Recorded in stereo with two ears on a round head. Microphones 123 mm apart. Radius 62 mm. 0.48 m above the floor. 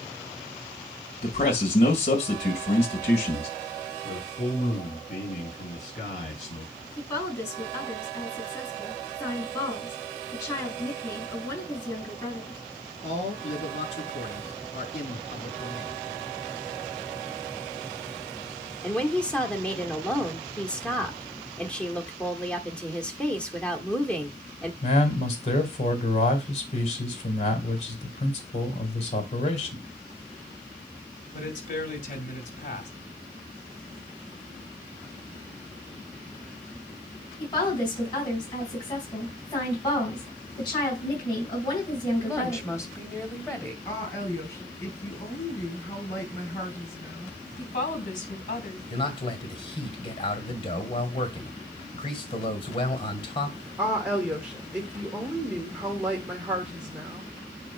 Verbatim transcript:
The press is no substitute for institutions. For a full moon beaming from the sky, Snoop. He followed this with others unsuccessful, signed Falls, the child nickname of one of his younger brothers. All Libertlock's reporting are in the public domain. And when he saw the maiden alone, he stopped, and she looked boldly up into his face without moving. And man must therefore derive his species from that which is the principle of this operation. But it's barely ten minutes past. He followed this with others as successful, signed Balls, the child nickname of one of his younger brothers. Lunch must be nearly ready. Ah, Alyosha, if you only knew how light my heart is now. He followed this with others. You're not to let the heat get out of the dough while working. Grease the loaves well on top. Ah, Alyosha, if you only knew how light my heart is now.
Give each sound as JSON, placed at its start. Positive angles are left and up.
{"t": 1.2, "sound": "a man speaking", "side_deg": 55, "distance_m": 2.0}
{"t": 4.0, "sound": "a man speaking", "side_deg": 50, "distance_m": 5.5}
{"t": 7.0, "sound": "a woman speaking", "side_deg": 25, "distance_m": 4.0}
{"t": 13.0, "sound": "a man speaking", "side_deg": 55, "distance_m": 4.5}
{"t": 18.8, "sound": "a woman speaking", "side_deg": 10, "distance_m": 1.5}
{"t": 24.8, "sound": "a man speaking", "side_deg": 55, "distance_m": 2.5}
{"t": 31.3, "sound": "a man speaking", "side_deg": 65, "distance_m": 2.5}
{"t": 37.4, "sound": "a woman speaking", "side_deg": 35, "distance_m": 4.0}
{"t": 42.3, "sound": "a woman speaking", "side_deg": 20, "distance_m": 2.0}
{"t": 43.9, "sound": "a woman speaking", "side_deg": 25, "distance_m": 4.5}
{"t": 47.6, "sound": "a woman speaking", "side_deg": 60, "distance_m": 3.5}
{"t": 48.9, "sound": "a man speaking", "side_deg": 40, "distance_m": 1.9}
{"t": 53.8, "sound": "a woman speaking", "side_deg": -10, "distance_m": 1.6}